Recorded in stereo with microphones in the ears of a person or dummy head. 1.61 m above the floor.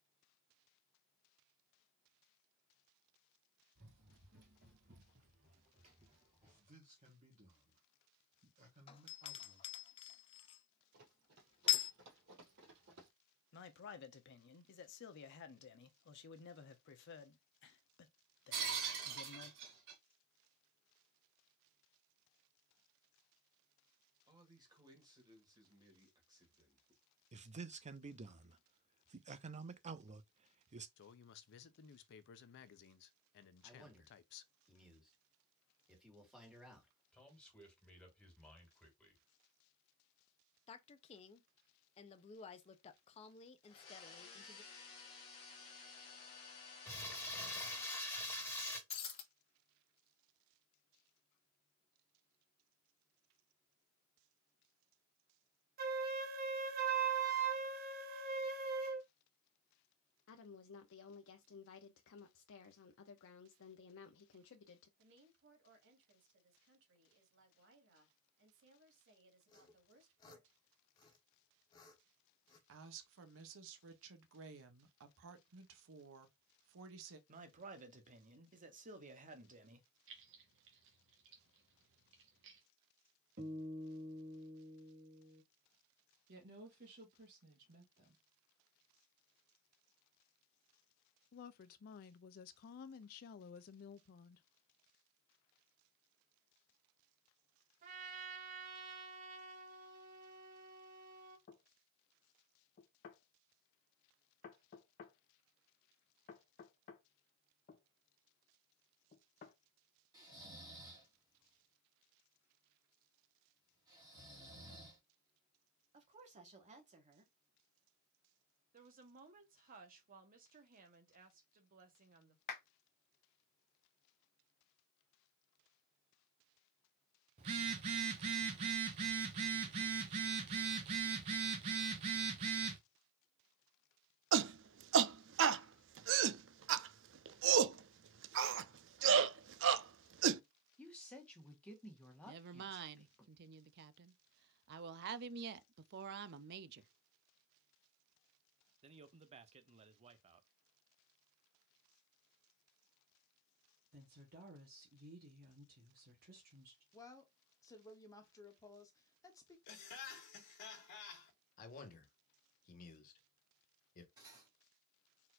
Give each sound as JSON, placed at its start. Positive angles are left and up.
{"t": 3.8, "sound": "running footsteps", "side_deg": -55, "distance_m": 3.0}
{"t": 6.4, "sound": "a man speaking", "side_deg": -40, "distance_m": 1.5}
{"t": 8.9, "sound": "a doorbell", "side_deg": 30, "distance_m": 0.5}
{"t": 10.9, "sound": "running footsteps", "side_deg": -45, "distance_m": 2.5}
{"t": 13.5, "sound": "a man speaking", "side_deg": 65, "distance_m": 0.9}
{"t": 18.5, "sound": "breaking glass", "side_deg": -65, "distance_m": 3.0}
{"t": 24.3, "sound": "a man speaking", "side_deg": -25, "distance_m": 2.0}
{"t": 27.3, "sound": "a man speaking", "side_deg": -35, "distance_m": 0.5}
{"t": 31.0, "sound": "a man speaking", "side_deg": 60, "distance_m": 0.7}
{"t": 33.6, "sound": "a man speaking", "side_deg": 0, "distance_m": 1.9}
{"t": 37.1, "sound": "a man speaking", "side_deg": 5, "distance_m": 2.0}
{"t": 40.7, "sound": "a woman speaking", "side_deg": 30, "distance_m": 0.7}
{"t": 43.6, "sound": "a blender", "side_deg": 25, "distance_m": 1.1}
{"t": 46.9, "sound": "crumpling", "side_deg": 15, "distance_m": 1.7}
{"t": 48.9, "sound": "breaking glass", "side_deg": 35, "distance_m": 1.1}
{"t": 55.8, "sound": "a flute", "side_deg": -50, "distance_m": 0.7}
{"t": 60.3, "sound": "a woman speaking", "side_deg": 75, "distance_m": 0.8}
{"t": 65.0, "sound": "a woman speaking", "side_deg": -65, "distance_m": 2.5}
{"t": 69.5, "sound": "sawing", "side_deg": 25, "distance_m": 1.5}
{"t": 72.7, "sound": "a woman speaking", "side_deg": -70, "distance_m": 0.8}
{"t": 77.3, "sound": "a man speaking", "side_deg": -45, "distance_m": 1.0}
{"t": 80.1, "sound": "keys jangling", "side_deg": -60, "distance_m": 1.2}
{"t": 83.4, "sound": "a guitar", "side_deg": -50, "distance_m": 1.7}
{"t": 86.3, "sound": "a woman speaking", "side_deg": -50, "distance_m": 1.5}
{"t": 91.3, "sound": "a woman speaking", "side_deg": 50, "distance_m": 0.5}
{"t": 97.8, "sound": "a trumpet", "side_deg": -40, "distance_m": 1.1}
{"t": 101.5, "sound": "knocking", "side_deg": 40, "distance_m": 0.8}
{"t": 107.7, "sound": "knocking", "side_deg": 35, "distance_m": 0.6}
{"t": 110.1, "sound": "snoring", "side_deg": -15, "distance_m": 2.5}
{"t": 115.9, "sound": "a woman speaking", "side_deg": -40, "distance_m": 1.6}
{"t": 118.7, "sound": "a woman speaking", "side_deg": -45, "distance_m": 1.3}
{"t": 122.5, "sound": "a clap", "side_deg": 45, "distance_m": 1.3}
{"t": 127.4, "sound": "a phone buzzing", "side_deg": -25, "distance_m": 0.5}
{"t": 134.3, "sound": "a shout", "side_deg": -65, "distance_m": 0.5}
{"t": 140.8, "sound": "a woman speaking", "side_deg": 5, "distance_m": 1.4}
{"t": 142.2, "sound": "a woman speaking", "side_deg": -55, "distance_m": 0.5}
{"t": 148.8, "sound": "a man speaking", "side_deg": -30, "distance_m": 0.5}
{"t": 153.9, "sound": "a woman speaking", "side_deg": -50, "distance_m": 1.5}
{"t": 156.9, "sound": "a woman speaking", "side_deg": 20, "distance_m": 1.1}
{"t": 159.7, "sound": "laughter", "side_deg": 60, "distance_m": 2.0}
{"t": 161.6, "sound": "a man speaking", "side_deg": 45, "distance_m": 1.4}
{"t": 164.2, "sound": "cutlery clinking", "side_deg": -20, "distance_m": 3.0}